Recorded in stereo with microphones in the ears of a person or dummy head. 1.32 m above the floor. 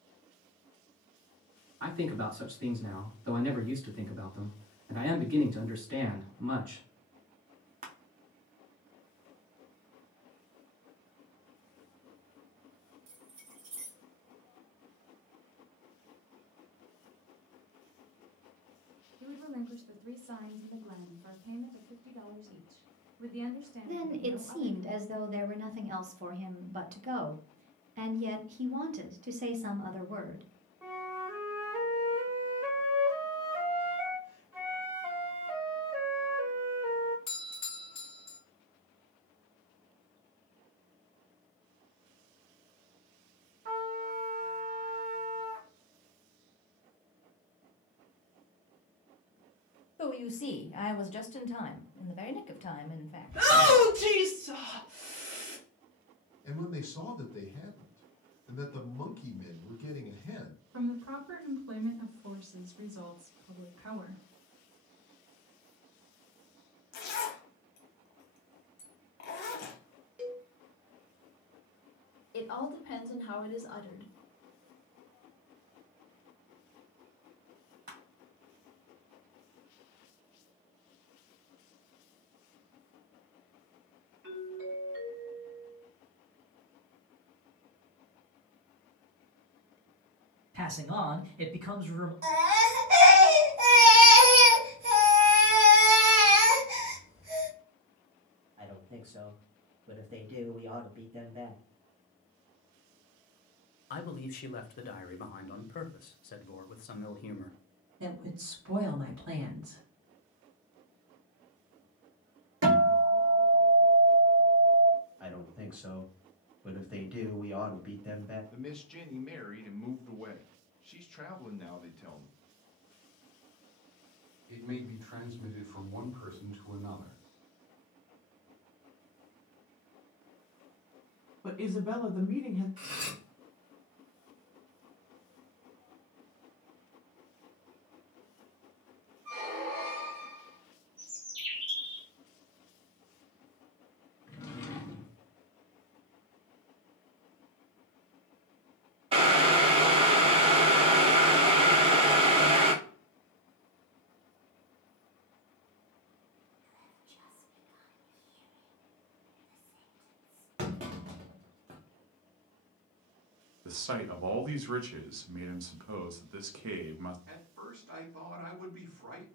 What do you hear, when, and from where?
1.8 s a man speaking: 70° right (ahead or behind), 2 m
7.8 s crushing: 40° right (ahead or behind), 0.7 m
13.1 s keys jangling: 70° right (ahead or behind), 1.6 m
19.2 s a woman speaking: 65° right (ahead or behind), 1.0 m
23.9 s a woman speaking: 40° right (ahead or behind), 0.7 m
30.8 s a flute: 10° right (ahead or behind), 0.8 m
37.3 s a doorbell: 30° left (ahead or behind), 0.9 m
43.6 s a trumpet: 45° right (ahead or behind), 0.9 m
50.0 s a woman speaking: 30° left (ahead or behind), 0.7 m
53.3 s a shout: 85° right, 1.8 m
56.4 s a man speaking: 15° left (ahead or behind), 1.5 m
60.7 s a woman speaking: 85° right, 1.5 m
66.9 s a zipper: 50° left (ahead or behind), 0.8 m
70.2 s a cowbell: 5° right (ahead or behind), 0.6 m
72.3 s a woman speaking: 65° left (ahead or behind), 1.2 m
77.9 s crushing: 50° right (ahead or behind), 2 m
84.2 s a doorbell: 60° right (ahead or behind), 2 m
90.5 s a man speaking: 80° right, 2 m
92.2 s a baby crying: 35° right (ahead or behind), 1.5 m
98.6 s a man speaking: 30° right (ahead or behind), 1.5 m
103.9 s a man speaking: 40° left (ahead or behind), 0.7 m
108.0 s a woman speaking: 85° right, 1.8 m
112.6 s a guitar: 70° right (ahead or behind), 1.3 m
115.2 s a man speaking: 5° right (ahead or behind), 1.3 m
118.5 s a man speaking: 5° left (ahead or behind), 0.8 m
124.5 s a man speaking: 70° right (ahead or behind), 2.0 m
131.4 s a woman speaking: 10° right (ahead or behind), 1.0 m
132.8 s cutlery clinking: 25° right (ahead or behind), 1.4 m
139.2 s a squeak: 45° right (ahead or behind), 1.8 m
141.0 s a bird: 60° right (ahead or behind), 2 m
144.3 s a drawer: 15° left (ahead or behind), 0.5 m
149.1 s boiling: 30° right (ahead or behind), 0.6 m
156.6 s whispering: 10° right (ahead or behind), 0.6 m
160.6 s a clunk: 35° right (ahead or behind), 0.8 m
163.7 s a man speaking: 70° right (ahead or behind), 0.7 m
167.3 s a man speaking: 60° right (ahead or behind), 1.5 m